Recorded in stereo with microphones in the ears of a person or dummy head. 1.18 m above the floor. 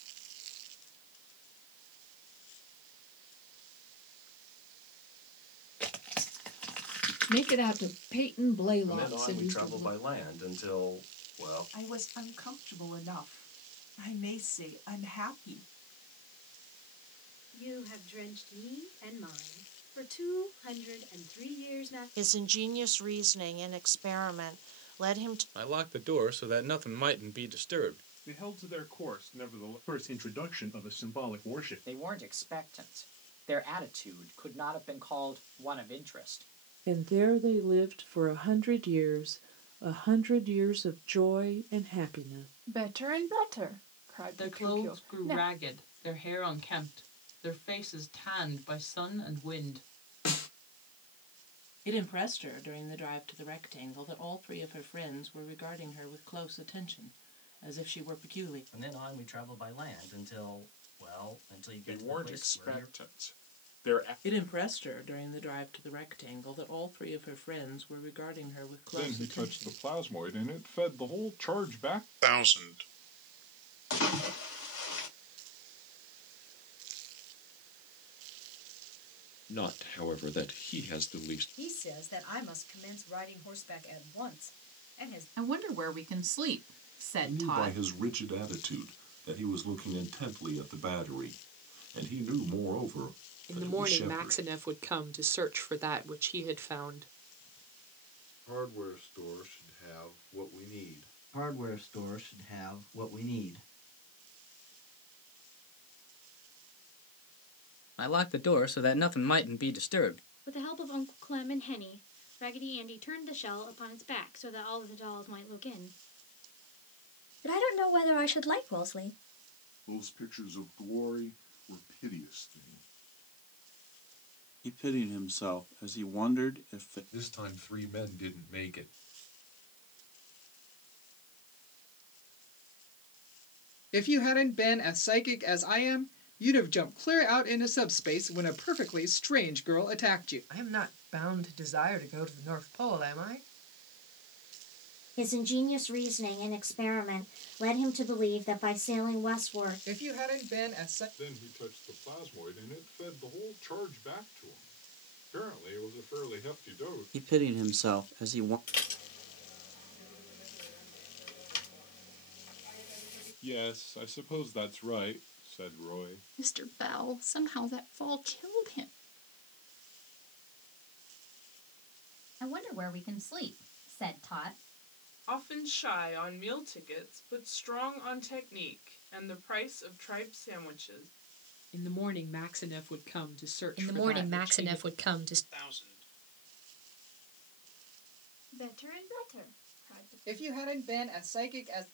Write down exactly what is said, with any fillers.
Make it out to Peyton Blaylock. From then on, we traveled by land until, well... I was uncomfortable enough. I may say unhappy. You have drenched me and mine for two hundred three years now. His ingenious reasoning and experiment led him to... I locked the door so that nothing mightn't be disturbed. They held to their course, nevertheless. First introduction of a symbolic worship. They weren't expectant. Their attitude could not have been called one of interest. And there they lived for a hundred years, a hundred years of joy and happiness. Better and better, cried Their clothes grew now. ragged, their hair unkempt, their faces tanned by sun and wind. It impressed her during the drive to the rectangle that all three of her friends were regarding her with close attention, as if she were peculiar. From then on, we traveled by land until, well, until you get they to the place expectant. Where It impressed her during the drive to the rectangle that all three of her friends were regarding her with close attention. Then he touched the plasmoid and it fed the whole charge back. Thousand. Not, however, that he has the least. He says that I must commence riding horseback at once. And has. I wonder where we can sleep, said Todd. He knew by his rigid attitude that he was looking intently at the battery. And he knew, moreover, in the morning, Maxineff would come to search for that which he had found. Hardware store should have what we need. Hardware store should have what we need. I locked the door so that nothing mightn't be disturbed. With the help of Uncle Clem and Henny, Raggedy Andy turned the shell upon its back so that all of the dolls might look in. But I don't know whether I should like Wolseley. Those pictures of glory were piteous to him. He pitied himself as he wondered if... It this time three men didn't make it. If you hadn't been as psychic as I am, you'd have jumped clear out into subspace when a perfectly strange girl attacked you. I am not bound to desire to go to the North Pole, am I? His ingenious reasoning and experiment led him to believe that by sailing westward... If you hadn't been as... Then he touched the plasmoid and it fed the whole charge back to him. Apparently it was a fairly hefty dose. He pitied himself as he... Wa- Yes, I suppose that's right, said Roy. Mister Bell, somehow that fall killed him. I wonder where we can sleep, said Tot. Often shy on meal tickets, but strong on technique and the price of tripe sandwiches. In the morning, Maxineff would come to search for that. In the morning, Maxineff would come to... Thousand. Better and better, cried the... If you hadn't been as psychic as...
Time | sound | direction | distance
5.8 | tearing paper | 10° left (ahead or behind) | 1.0 m
7.3 | a woman speaking | 45° left (ahead or behind) | 1.0 m
8.9 | a man speaking | 80° left | 1.7 m
11.7 | a woman speaking | 70° left (ahead or behind) | 2.5 m
17.5 | a woman speaking | 65° left (ahead or behind) | 2.5 m
22.2 | a woman speaking | 85° right | 0.5 m
25.6 | a man speaking | 45° right (ahead or behind) | 0.5 m
28.3 | a man speaking | 15° left (ahead or behind) | 0.9 m
29.9 | a man speaking | 15° left (ahead or behind) | 0.8 m
31.9 | a man speaking | 5° right (ahead or behind) | 1.3 m
36.9 | a woman speaking | 55° right (ahead or behind) | 0.5 m
42.7 | a woman speaking | 15° right (ahead or behind) | 1.0 m
44.4 | a woman speaking | 60° left (ahead or behind) | 3 m
50.2 | a snare drum | 75° left (ahead or behind) | 1.7 m
51.9 | a woman speaking | 35° left (ahead or behind) | 2.5 m
58.7 | a man speaking | 65° left (ahead or behind) | 3 m
61.9 | a man speaking | 80° left | 1.2 m
64.2 | a woman speaking | 55° left (ahead or behind) | 0.9 m
69.0 | a man speaking | 10° left (ahead or behind) | 1.0 m
72.2 | a man speaking | 60° right (ahead or behind) | 0.6 m
73.9 | a splash | 70° left (ahead or behind) | 2 m
79.5 | a man speaking | 40° left (ahead or behind) | 0.7 m
81.6 | a woman speaking | 75° left (ahead or behind) | 2 m
85.4 | a woman speaking | 60° right (ahead or behind) | 1.3 m
87.2 | a man speaking | 55° right (ahead or behind) | 1.7 m
93.5 | a woman speaking | 15° right (ahead or behind) | 0.6 m
98.5 | a man speaking | 70° left (ahead or behind) | 3 m
101.3 | a man speaking | 70° left (ahead or behind) | 3 m
108.0 | a man speaking | 70° left (ahead or behind) | 0.7 m
110.5 | a woman speaking | 35° left (ahead or behind) | 1.0 m
117.4 | a woman speaking | 65° left (ahead or behind) | 1.0 m
119.9 | a man speaking | 70° left (ahead or behind) | 1.0 m
124.6 | a man speaking | 15° left (ahead or behind) | 0.5 m
127.1 | a man speaking | 50° left (ahead or behind) | 2.5 m
133.9 | a woman speaking | 45° left (ahead or behind) | 0.9 m
140.5 | a woman speaking | 70° right (ahead or behind) | 0.8 m
145.2 | a woman speaking | 45° left (ahead or behind) | 1.2 m
149.9 | a woman speaking | 50° right (ahead or behind) | 1.0 m
151.2 | a man speaking | 65° left (ahead or behind) | 2.5 m
157.1 | a man speaking | 70° right (ahead or behind) | 0.5 m
158.7 | dishes clattering | 45° left (ahead or behind) | 2.5 m
163.4 | a man speaking | 35° left (ahead or behind) | 0.7 m
166.4 | a woman speaking | 65° left (ahead or behind) | 0.8 m
172.4 | a woman speaking | 10° left (ahead or behind) | 1.7 m
175.3 | a woman speaking | 55° left (ahead or behind) | 2.5 m
181.7 | a woman speaking | 50° left (ahead or behind) | 0.9 m
183.8 | a woman speaking | 55° right (ahead or behind) | 0.7 m
185.5 | a man speaking | 65° left (ahead or behind) | 2.5 m
188.5 | a woman speaking | 80° left | 2.0 m
190.3 | a woman speaking | 15° right (ahead or behind) | 1.8 m